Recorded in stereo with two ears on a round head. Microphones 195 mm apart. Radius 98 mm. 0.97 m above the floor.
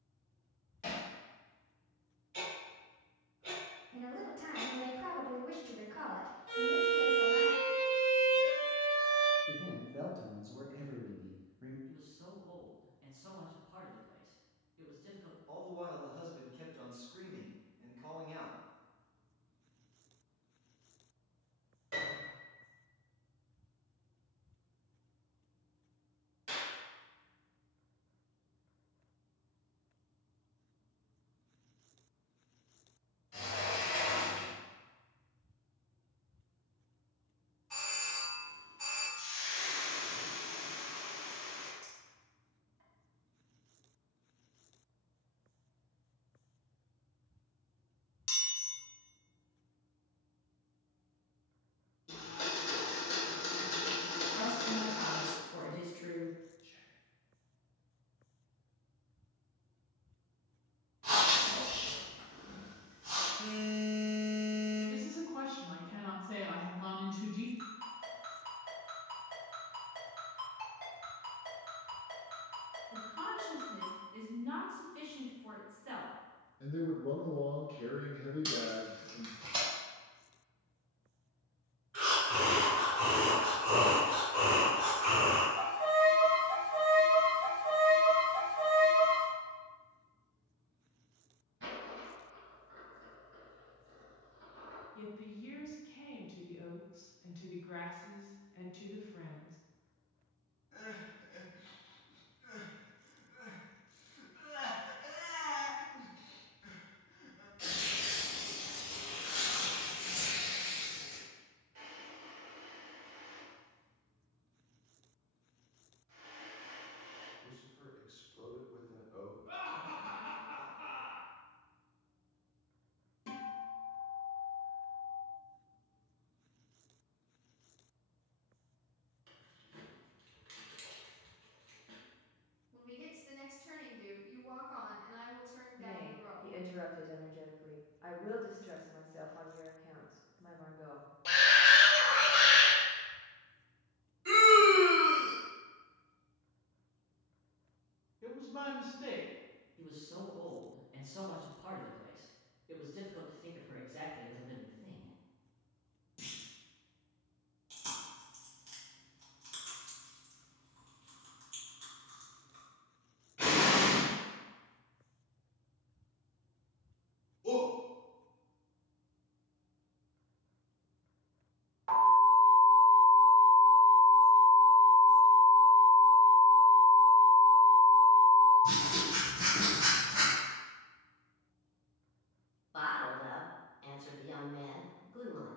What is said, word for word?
In a little time you may probably wish to recall it, in which case allow... To him, bell-tones were everything. Rem he was so old, and so much a part of the place. It was difficult... All the while the husband kept on screaming and calling out. Trust in my promise, for it is true. Check. This is a question I cannot say I have gone into deep. The consciousness is not sufficient for itself. And they would run along carrying heavy bags and... Yet the years came to the oaks, and to the grasses, and to the friends. Lucifer exploded with an oath. When we get to the next turning, Duke, you walk on, and I will turn down Nay, the road. He interrupted energetically. I will distress myself on your account, my Margot. It was my mistake. He was so old, and so much a part of the place. It was difficult to think of her exactly as a living thing. Oh! Bottled up, answered the young man, gloomily.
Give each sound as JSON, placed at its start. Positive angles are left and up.
{"t": 0.8, "sound": "hammering", "side_deg": 35, "distance_m": 1.0}
{"t": 2.3, "sound": "ticking", "side_deg": -55, "distance_m": 1.6}
{"t": 3.9, "sound": "a woman speaking", "side_deg": -40, "distance_m": 0.6}
{"t": 6.5, "sound": "a violin", "side_deg": -65, "distance_m": 1.3}
{"t": 9.5, "sound": "a man speaking", "side_deg": -15, "distance_m": 0.6}
{"t": 11.9, "sound": "a man speaking", "side_deg": -75, "distance_m": 1.1}
{"t": 15.5, "sound": "a man speaking", "side_deg": -45, "distance_m": 1.2}
{"t": 21.9, "sound": "a piano", "side_deg": -65, "distance_m": 1.5}
{"t": 26.5, "sound": "a clap", "side_deg": -35, "distance_m": 1.0}
{"t": 33.3, "sound": "a sliding door", "side_deg": 35, "distance_m": 1.5}
{"t": 37.7, "sound": "a doorbell", "side_deg": 0, "distance_m": 0.8}
{"t": 39.2, "sound": "frying", "side_deg": 65, "distance_m": 0.8}
{"t": 41.8, "sound": "a clink", "side_deg": -65, "distance_m": 1.0}
{"t": 48.3, "sound": "a chime", "side_deg": 50, "distance_m": 0.6}
{"t": 52.1, "sound": "a blender", "side_deg": 30, "distance_m": 0.6}
{"t": 54.3, "sound": "a woman speaking", "side_deg": 45, "distance_m": 0.7}
{"t": 56.6, "sound": "whispering", "side_deg": 10, "distance_m": 0.6}
{"t": 61.0, "sound": "breathing", "side_deg": -40, "distance_m": 1.4}
{"t": 63.4, "sound": "a phone buzzing", "side_deg": 5, "distance_m": 0.5}
{"t": 64.9, "sound": "a woman speaking", "side_deg": 20, "distance_m": 1.1}
{"t": 67.6, "sound": "a ringtone", "side_deg": -50, "distance_m": 1.0}
{"t": 72.9, "sound": "a woman speaking", "side_deg": -65, "distance_m": 1.2}
{"t": 76.6, "sound": "a man speaking", "side_deg": 60, "distance_m": 0.7}
{"t": 78.5, "sound": "tape being pulled", "side_deg": -20, "distance_m": 0.5}
{"t": 81.9, "sound": "breathing", "side_deg": -60, "distance_m": 1.7}
{"t": 85.6, "sound": "a violin", "side_deg": -50, "distance_m": 1.3}
{"t": 91.6, "sound": "a dropped coin", "side_deg": -55, "distance_m": 1.8}
{"t": 95.0, "sound": "a woman speaking", "side_deg": 55, "distance_m": 0.7}
{"t": 100.7, "sound": "crying", "side_deg": 35, "distance_m": 1.4}
{"t": 107.6, "sound": "tearing paper", "side_deg": 40, "distance_m": 1.0}
{"t": 111.8, "sound": "a drawer", "side_deg": -65, "distance_m": 1.1}
{"t": 117.4, "sound": "a man speaking", "side_deg": 5, "distance_m": 1.0}
{"t": 119.5, "sound": "laughter", "side_deg": -50, "distance_m": 1.6}
{"t": 123.3, "sound": "a guitar", "side_deg": 75, "distance_m": 0.6}
{"t": 129.3, "sound": "keys jangling", "side_deg": -60, "distance_m": 0.7}
{"t": 132.7, "sound": "a woman speaking", "side_deg": -30, "distance_m": 0.8}
{"t": 135.8, "sound": "a woman speaking", "side_deg": 10, "distance_m": 0.7}
{"t": 141.2, "sound": "a shout", "side_deg": 50, "distance_m": 0.5}
{"t": 144.2, "sound": "a scream", "side_deg": -55, "distance_m": 1.3}
{"t": 148.2, "sound": "a woman speaking", "side_deg": 15, "distance_m": 0.8}
{"t": 149.8, "sound": "a man speaking", "side_deg": -20, "distance_m": 0.9}
{"t": 156.2, "sound": "a clunk", "side_deg": 25, "distance_m": 0.6}
{"t": 157.7, "sound": "chewing", "side_deg": -30, "distance_m": 0.9}
{"t": 163.4, "sound": "an explosion", "side_deg": 10, "distance_m": 0.8}
{"t": 167.4, "sound": "a shout", "side_deg": 35, "distance_m": 1.2}
{"t": 171.9, "sound": "an alarm", "side_deg": -55, "distance_m": 1.5}
{"t": 178.6, "sound": "writing", "side_deg": -20, "distance_m": 0.9}
{"t": 182.7, "sound": "a woman speaking", "side_deg": 30, "distance_m": 1.1}